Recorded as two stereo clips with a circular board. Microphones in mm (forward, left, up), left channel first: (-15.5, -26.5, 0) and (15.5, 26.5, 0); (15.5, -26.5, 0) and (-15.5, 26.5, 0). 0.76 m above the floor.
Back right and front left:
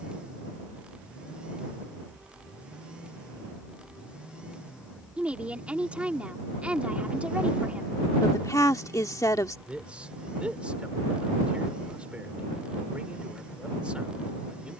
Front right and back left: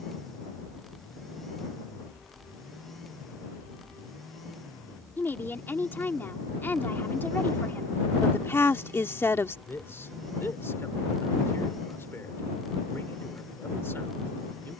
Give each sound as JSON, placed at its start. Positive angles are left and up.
{"t": 5.2, "sound": "a woman speaking", "azimuth_deg": -10}
{"t": 8.2, "sound": "a woman speaking", "azimuth_deg": -105}
{"t": 9.7, "sound": "a man speaking", "azimuth_deg": -10}